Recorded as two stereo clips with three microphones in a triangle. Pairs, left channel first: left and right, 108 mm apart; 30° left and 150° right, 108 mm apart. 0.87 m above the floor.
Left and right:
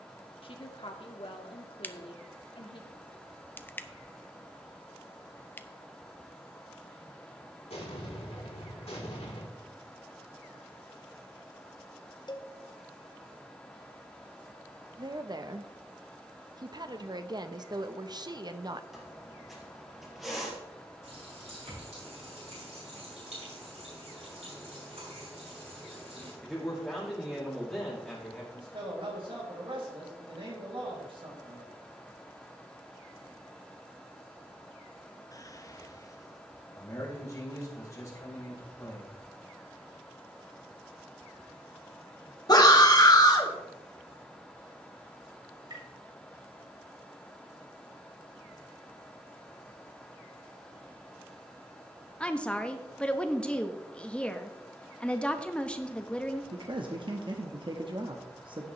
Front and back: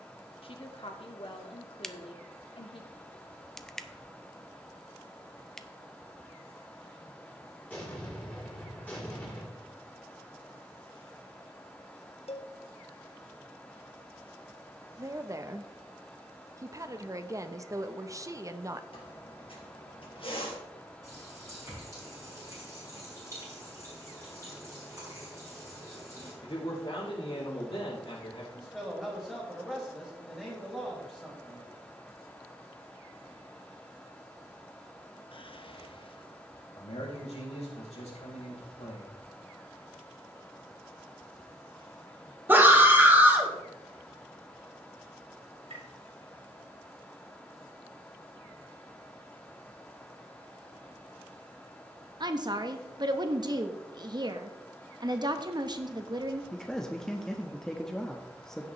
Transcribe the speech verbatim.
She could copy well and clearly, and he There, there. He patted her again as though it were she and not. If it were found in the animal den after having... Costello, help us out for the rest of this in the name of the law or something. American genius was just coming into play. I'm sorry, but it wouldn't do here. And the doctor motioned to the glittering... Because we can't get him to take a drop. So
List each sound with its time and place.
0.4 s a woman speaking: 60° left, 1.5 m
1.8 s a crack: 105° left, 0.5 m
7.7 s an explosion: 100° left, 3 m
12.3 s a cowbell: 45° left, 0.8 m
15.0 s a woman speaking: 105° right, 0.6 m
18.9 s a squeak: straight ahead, 3 m
21.0 s a running tap: 90° right, 6 m
26.4 s a man speaking: 15° left, 3.5 m
28.5 s a man speaking: 65° right, 4 m
35.3 s whispering: 40° left, 0.9 m
36.8 s a man speaking: 30° left, 4 m
42.5 s a scream: 140° left, 1.3 m
45.7 s tapping: 130° right, 4 m
52.2 s a woman speaking: 170° left, 0.9 m
56.5 s a man speaking: 55° right, 1.1 m